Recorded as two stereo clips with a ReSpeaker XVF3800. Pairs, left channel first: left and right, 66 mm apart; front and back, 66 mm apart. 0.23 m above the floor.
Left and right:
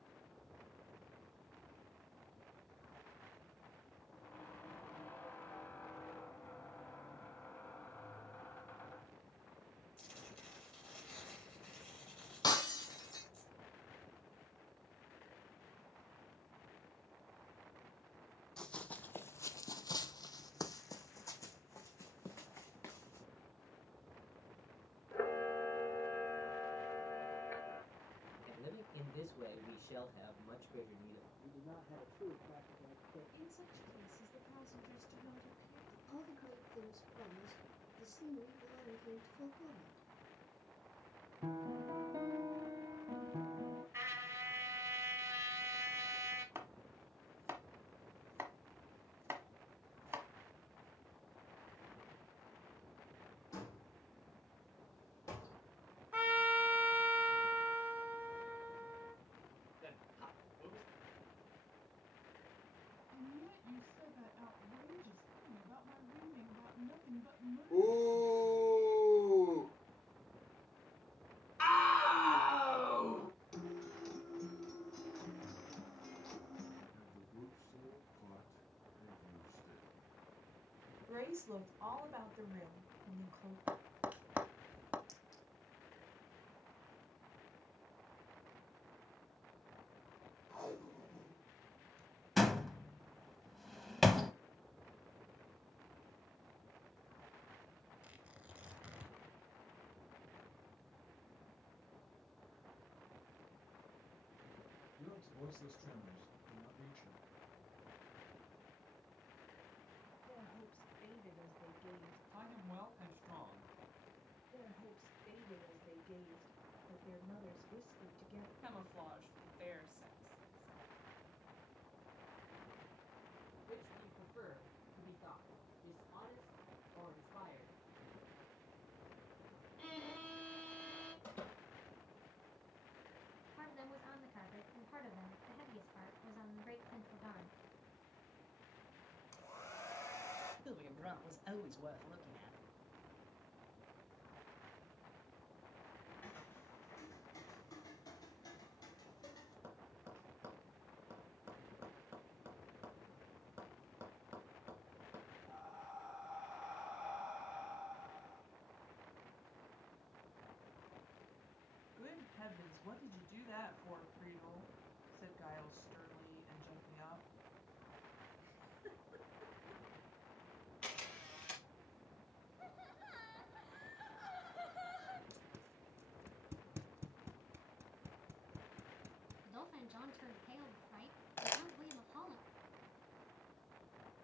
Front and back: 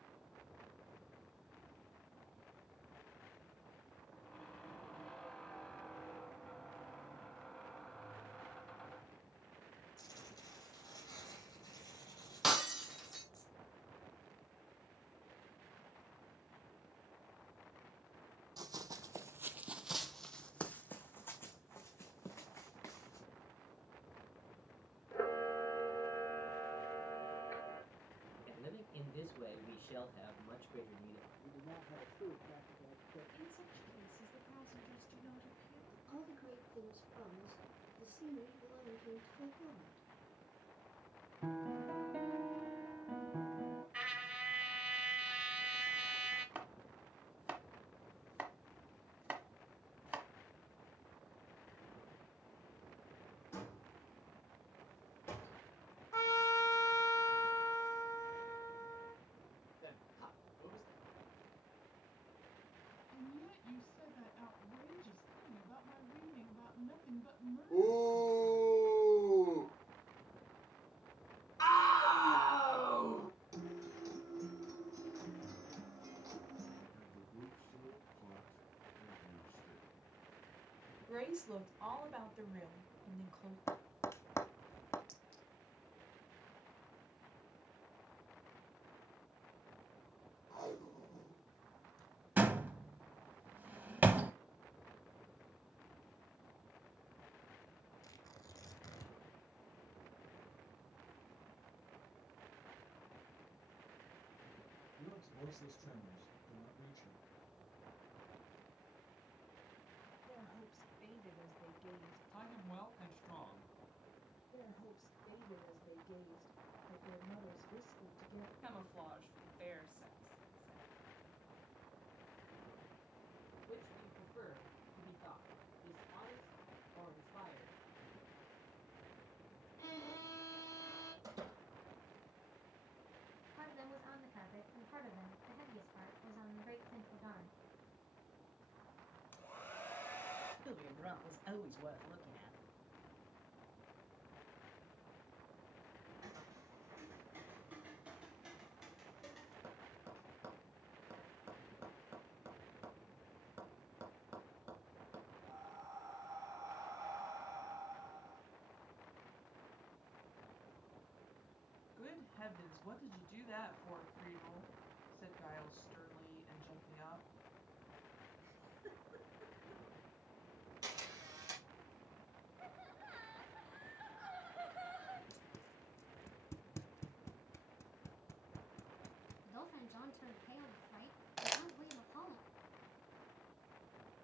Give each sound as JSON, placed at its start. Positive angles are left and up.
{"t": 4.1, "sound": "a squeak", "azimuth_deg": 70, "distance_m": 0.7}
{"t": 10.0, "sound": "tearing paper", "azimuth_deg": 20, "distance_m": 4.0}
{"t": 12.4, "sound": "breaking glass", "azimuth_deg": 95, "distance_m": 1.3}
{"t": 18.6, "sound": "running footsteps", "azimuth_deg": 170, "distance_m": 0.7}
{"t": 25.1, "sound": "a camera shutter", "azimuth_deg": 40, "distance_m": 1.6}
{"t": 28.5, "sound": "a man speaking", "azimuth_deg": 55, "distance_m": 2.0}
{"t": 31.4, "sound": "a man speaking", "azimuth_deg": 35, "distance_m": 4.5}
{"t": 33.3, "sound": "a woman speaking", "azimuth_deg": 65, "distance_m": 2.5}
{"t": 35.9, "sound": "a woman speaking", "azimuth_deg": 115, "distance_m": 3.0}
{"t": 41.4, "sound": "a piano", "azimuth_deg": -110, "distance_m": 1.4}
{"t": 43.9, "sound": "a trumpet", "azimuth_deg": -115, "distance_m": 1.5}
{"t": 46.5, "sound": "chopping", "azimuth_deg": -125, "distance_m": 1.3}
{"t": 53.5, "sound": "a door slam", "azimuth_deg": 55, "distance_m": 5.5}
{"t": 56.1, "sound": "a trumpet", "azimuth_deg": -25, "distance_m": 1.1}
{"t": 59.8, "sound": "a man speaking", "azimuth_deg": 20, "distance_m": 3.5}
{"t": 63.1, "sound": "a woman speaking", "azimuth_deg": -60, "distance_m": 1.6}
{"t": 67.7, "sound": "a shout", "azimuth_deg": 55, "distance_m": 5.5}
{"t": 71.6, "sound": "a scream", "azimuth_deg": 20, "distance_m": 4.0}
{"t": 73.5, "sound": "a guitar", "azimuth_deg": 170, "distance_m": 2.5}
{"t": 76.9, "sound": "a man speaking", "azimuth_deg": 60, "distance_m": 3.0}
{"t": 81.1, "sound": "a woman speaking", "azimuth_deg": -110, "distance_m": 1.4}
{"t": 83.7, "sound": "tapping", "azimuth_deg": -30, "distance_m": 0.9}
{"t": 85.1, "sound": "a clink", "azimuth_deg": 70, "distance_m": 2.5}
{"t": 90.5, "sound": "tape being pulled", "azimuth_deg": 15, "distance_m": 4.5}
{"t": 92.4, "sound": "a door slam", "azimuth_deg": 180, "distance_m": 1.0}
{"t": 98.0, "sound": "tearing paper", "azimuth_deg": -15, "distance_m": 1.4}
{"t": 105.0, "sound": "a man speaking", "azimuth_deg": 20, "distance_m": 4.0}
{"t": 110.3, "sound": "a woman speaking", "azimuth_deg": 90, "distance_m": 0.9}
{"t": 112.3, "sound": "a man speaking", "azimuth_deg": -65, "distance_m": 1.7}
{"t": 114.5, "sound": "a woman speaking", "azimuth_deg": 15, "distance_m": 3.5}
{"t": 118.6, "sound": "a woman speaking", "azimuth_deg": -140, "distance_m": 1.6}
{"t": 123.7, "sound": "a man speaking", "azimuth_deg": 55, "distance_m": 4.5}
{"t": 129.8, "sound": "a violin", "azimuth_deg": 20, "distance_m": 2.0}
{"t": 131.2, "sound": "a door slam", "azimuth_deg": 150, "distance_m": 4.0}
{"t": 133.6, "sound": "a woman speaking", "azimuth_deg": 165, "distance_m": 1.3}
{"t": 139.3, "sound": "a hair dryer", "azimuth_deg": 55, "distance_m": 1.5}
{"t": 140.7, "sound": "a man speaking", "azimuth_deg": -155, "distance_m": 1.1}
{"t": 146.2, "sound": "footsteps", "azimuth_deg": 155, "distance_m": 1.3}
{"t": 149.6, "sound": "tapping", "azimuth_deg": -135, "distance_m": 2.0}
{"t": 155.5, "sound": "breathing", "azimuth_deg": -160, "distance_m": 1.6}
{"t": 162.0, "sound": "a woman speaking", "azimuth_deg": 55, "distance_m": 1.9}
{"t": 168.4, "sound": "a giggle", "azimuth_deg": -140, "distance_m": 3.0}
{"t": 170.8, "sound": "a camera shutter", "azimuth_deg": 165, "distance_m": 3.5}
{"t": 172.6, "sound": "laughter", "azimuth_deg": 175, "distance_m": 1.0}
{"t": 175.3, "sound": "tape being pulled", "azimuth_deg": -40, "distance_m": 0.7}
{"t": 179.4, "sound": "a woman speaking", "azimuth_deg": -25, "distance_m": 1.9}
{"t": 181.4, "sound": "crumpling", "azimuth_deg": 85, "distance_m": 0.7}